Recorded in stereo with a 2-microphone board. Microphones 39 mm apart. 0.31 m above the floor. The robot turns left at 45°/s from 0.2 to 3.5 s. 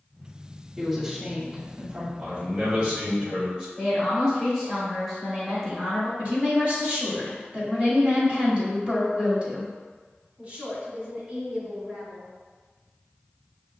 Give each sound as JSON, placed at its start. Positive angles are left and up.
{"t": 0.8, "sound": "a woman speaking", "azimuth_deg": 0, "distance_m": 1.6}
{"t": 2.2, "sound": "a man speaking", "side_deg": -25, "distance_m": 0.9}
{"t": 3.8, "sound": "a woman speaking", "side_deg": -10, "distance_m": 1.1}
{"t": 6.2, "sound": "a woman speaking", "side_deg": -35, "distance_m": 1.5}
{"t": 10.4, "sound": "a woman speaking", "side_deg": -30, "distance_m": 1.7}